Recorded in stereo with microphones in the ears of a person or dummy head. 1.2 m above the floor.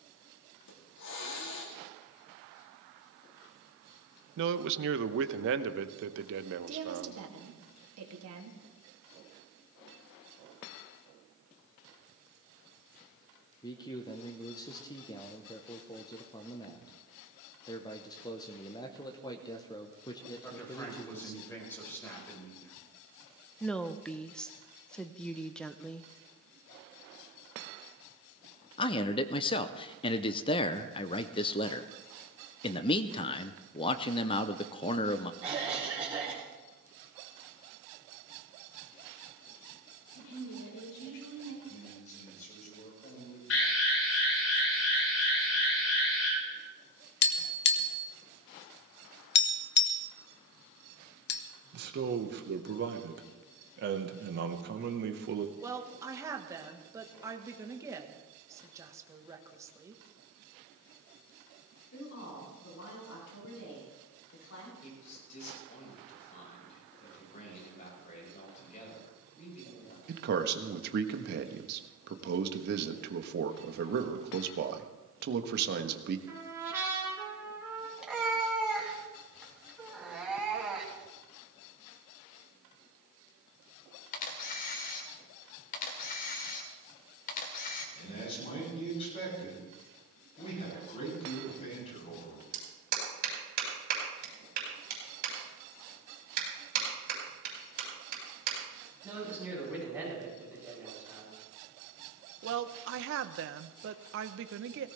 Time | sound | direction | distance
0.6 | a hiss | 70° left (ahead or behind) | 2 m
4.4 | a man speaking | 65° right (ahead or behind) | 0.8 m
6.7 | a woman speaking | 75° right (ahead or behind) | 2.5 m
13.6 | a man speaking | 20° left (ahead or behind) | 1.0 m
20.4 | a man speaking | 15° left (ahead or behind) | 5 m
23.6 | a woman speaking | 5° left (ahead or behind) | 0.8 m
28.8 | a man speaking | 30° left (ahead or behind) | 0.6 m
35.4 | a cough | 30° right (ahead or behind) | 3 m
40.1 | a woman speaking | 70° left (ahead or behind) | 5.5 m
41.6 | a man speaking | 45° left (ahead or behind) | 5.5 m
43.5 | an alarm | 75° left (ahead or behind) | 8.5 m
47.2 | tapping | 55° left (ahead or behind) | 0.9 m
51.7 | a man speaking | 55° right (ahead or behind) | 1.3 m
55.6 | a woman speaking | 15° right (ahead or behind) | 1.4 m
61.9 | a woman speaking | 65° left (ahead or behind) | 9.5 m
64.8 | a man speaking | 40° left (ahead or behind) | 6 m
70.1 | a man speaking | 55° right (ahead or behind) | 1.2 m
76.3 | a trumpet | 15° right (ahead or behind) | 4.5 m
78.0 | a cat meowing | 5° right (ahead or behind) | 3 m
84.1 | a camera shutter | 45° left (ahead or behind) | 1.7 m
88.0 | a man speaking | 30° left (ahead or behind) | 9 m
92.5 | a clap | 50° right (ahead or behind) | 7 m
99.0 | a man speaking | 10° right (ahead or behind) | 10 m
102.4 | a woman speaking | 65° right (ahead or behind) | 0.9 m